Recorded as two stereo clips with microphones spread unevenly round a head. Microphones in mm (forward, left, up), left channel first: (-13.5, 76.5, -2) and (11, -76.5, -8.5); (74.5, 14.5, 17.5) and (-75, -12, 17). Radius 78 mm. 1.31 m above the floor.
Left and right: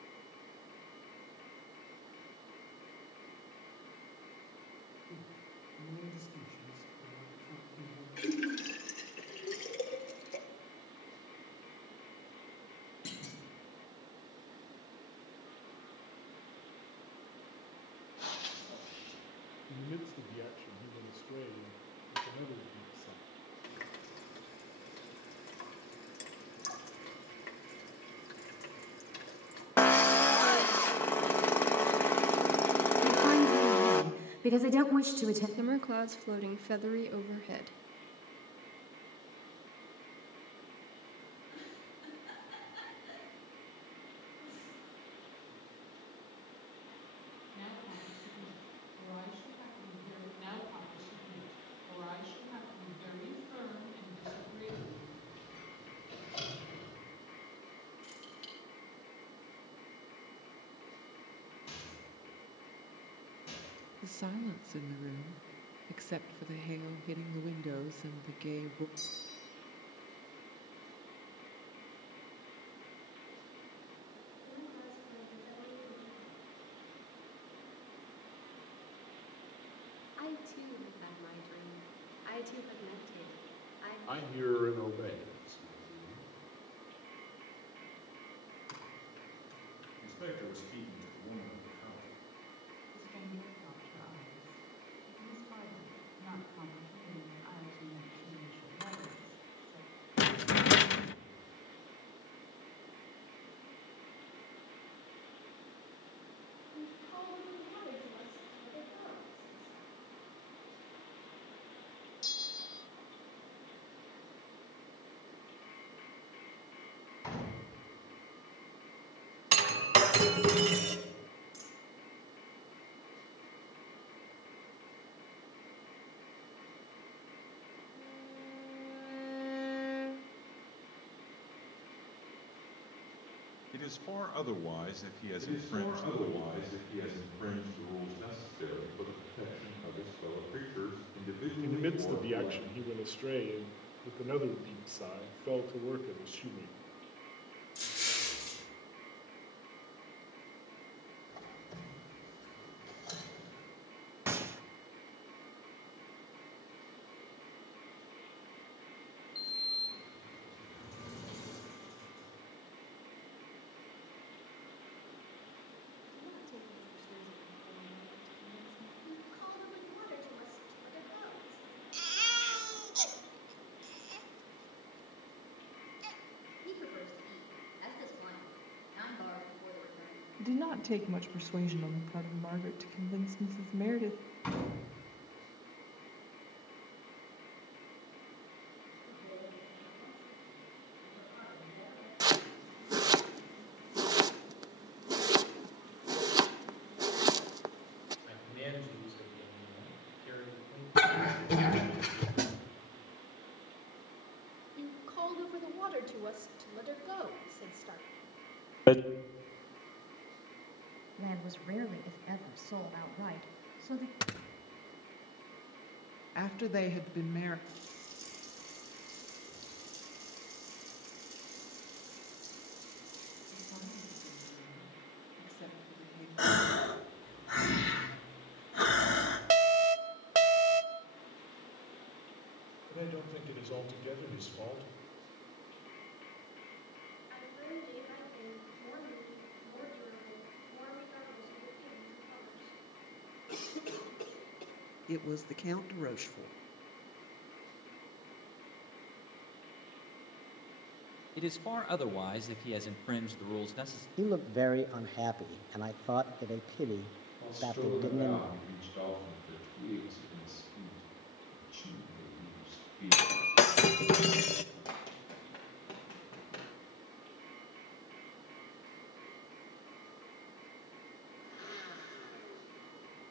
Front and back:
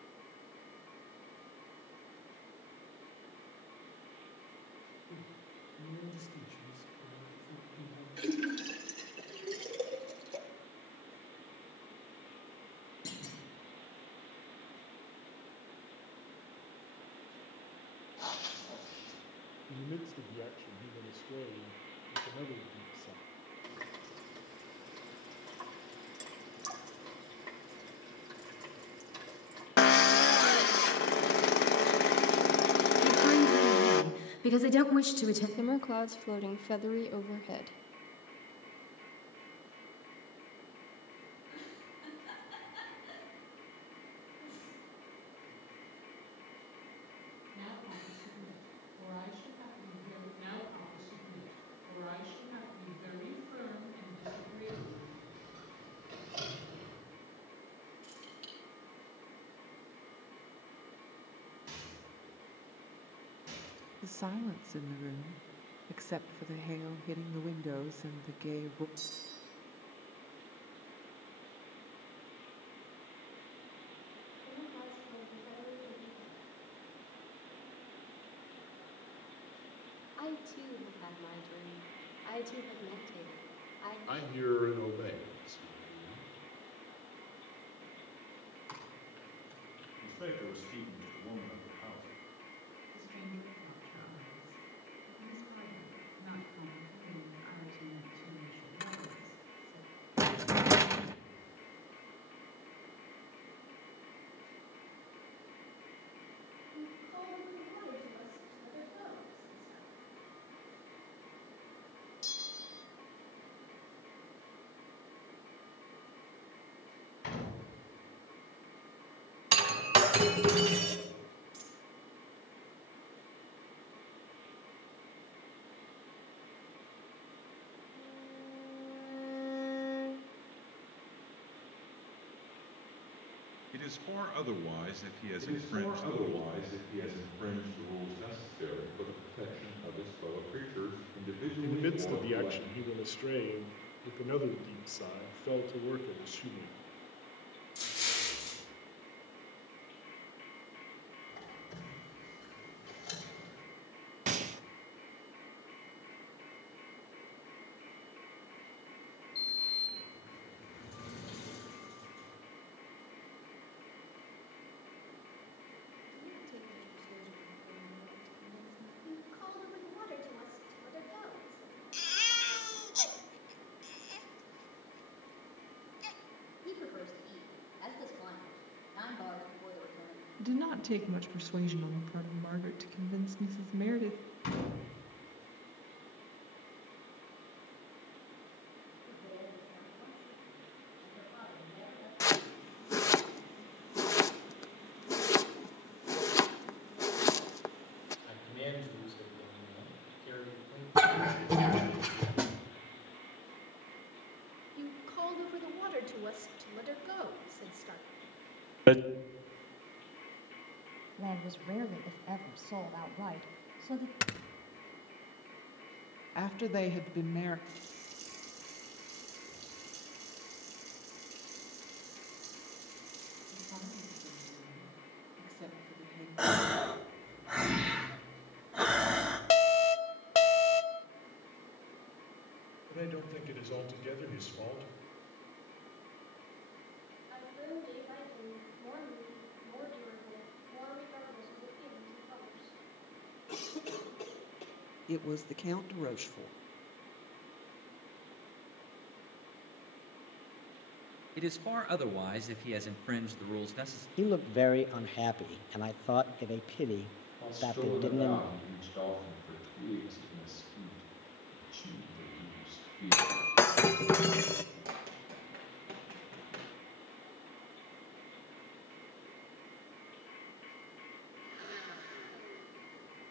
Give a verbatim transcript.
Main distinctions are for people. In the midst of the action, he went astray with another deep sigh. Because I don't wish to attend. Summer clouds floating feathery overhead. Now pop is submit. Her eyes should have to be very. Now pop is submit. Her eyes should have to be very firm and disagreeable. The silence in the room, except for the hail hitting the windows and the gay ro- I too have had my dream. I too have meditated. I, I hear and obey, Inspector Lee. The inspector was speaking with the woman of the house. The stranger dropped her eyes. Miss Carter, not comprehending that ours were not two initial letters, said, "You told me you wanted to us to take it out, sister." It is far otherwise if he has infringed the otherwise if he has infringed the rules necessary for the protection of his fellow creatures individually. In the midst of the action, he went astray and, with another deep sigh, fell to work at his shoemaking. He prefers to eat, as does Klein. Nine bars before the return. It did not take much persuasion on the part of Margaret to convince Missus Meredith. The bowl was never punctured, and her father never had. "I command you," said the young man, "to carry the queen." "You called over the water to us to let her go," said Stark. Land was rarely, if ever, sold outright, so that after they had been married. The silence in the room, except for the hail. But I don't think it is altogether his fault. I've grown day by day more moody, more irritable, more regardless of the feelings of others. It was the Count de Rochefort. It is far otherwise if he has infringed the rules necessary. He looked very unhappy, and I thought it a pity While that they didn't. Around, he reached often for twigs in his feet, chewed the leaves feebly.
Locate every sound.
5.1 s a man speaking: 25° left, 3.5 m
8.2 s a splash: 130° left, 1.7 m
13.1 s a clunk: 75° left, 2.5 m
18.2 s breathing: 80° left, 3.5 m
19.7 s a man speaking: 70° left, 1.1 m
22.2 s tapping: 175° right, 1.6 m
23.6 s a running tap: 125° left, 2.5 m
29.8 s a drill: 25° left, 0.8 m
33.0 s a woman speaking: 5° right, 1.1 m
35.6 s a woman speaking: 50° right, 0.6 m
41.5 s a giggle: 65° left, 9 m
47.5 s a woman speaking: 150° left, 8.5 m
50.4 s a woman speaking: 175° right, 8.5 m
54.2 s a squeak: 150° left, 7 m
58.0 s keys jangling: 145° left, 5.5 m
61.7 s a rattle: 155° left, 6.5 m
64.0 s a woman speaking: 100° right, 0.6 m
69.0 s a bell: 165° left, 3 m
74.4 s a woman speaking: 85° left, 9.5 m
80.2 s a woman speaking: 75° left, 3 m
84.1 s a man speaking: 20° left, 2.5 m
88.7 s typing on a keyboard: 115° left, 5.5 m
90.0 s a man speaking: 110° left, 8.5 m
92.9 s a woman speaking: 160° right, 5 m
98.8 s a drawer: 40° left, 3 m
100.2 s a rattle: 115° left, 0.5 m
106.7 s a woman speaking: 165° left, 6.5 m
112.2 s a bell: 65° left, 0.5 m
117.2 s a door slam: 30° left, 8 m
119.5 s breaking glass: 125° right, 1.7 m
121.5 s a dropped coin: 170° left, 4 m
128.0 s a violin: 30° left, 0.6 m
133.7 s a man speaking: 165° left, 1.2 m
135.4 s a man speaking: 155° left, 3 m
141.6 s a man speaking: straight ahead, 1.5 m
147.8 s an explosion: 75° left, 10 m
151.3 s a squeak: 30° left, 4.5 m
154.3 s a gunshot: 150° right, 0.6 m
159.3 s a sliding door: 30° left, 2.0 m
166.1 s a woman speaking: 165° left, 5 m
169.0 s a woman speaking: 90° left, 5.5 m
171.9 s a baby crying: 25° right, 1.5 m
176.7 s a woman speaking: 75° left, 4 m
180.4 s a woman speaking: 155° right, 1.2 m
184.4 s a door slam: 20° left, 8 m
189.1 s a woman speaking: 80° left, 9.5 m
192.2 s chopping: 40° right, 0.5 m
198.2 s a man speaking: 70° left, 6.5 m
200.9 s a dog barking: 120° left, 3.5 m
202.4 s a snare drum: 95° right, 1.1 m
204.8 s a woman speaking: 140° right, 1.8 m
208.9 s hammering: 165° left, 0.6 m
211.2 s a woman speaking: 110° right, 1.2 m
214.2 s snoring: 35° left, 1.0 m
216.3 s a woman speaking: 65° left, 1.1 m
217.7 s a running tap: 150° right, 4.5 m
223.5 s a woman speaking: 130° left, 3.5 m
226.4 s a gasp: 105° left, 1.3 m
229.5 s an alarm: 40° right, 0.5 m
232.9 s a man speaking: 45° left, 4.5 m
237.3 s a woman speaking: 125° left, 9 m
243.5 s a cough: 60° left, 3 m
245.1 s a woman speaking: 65° left, 0.7 m
251.4 s a man speaking: 160° left, 1.0 m
254.2 s a man speaking: 25° right, 0.6 m
257.4 s a man speaking: 75° left, 9.5 m
263.1 s breaking glass: 80° left, 0.6 m
264.9 s running footsteps: 160° left, 4 m; by 266.7 s 155° left, 5.5 m
271.4 s a blender: 165° left, 2.5 m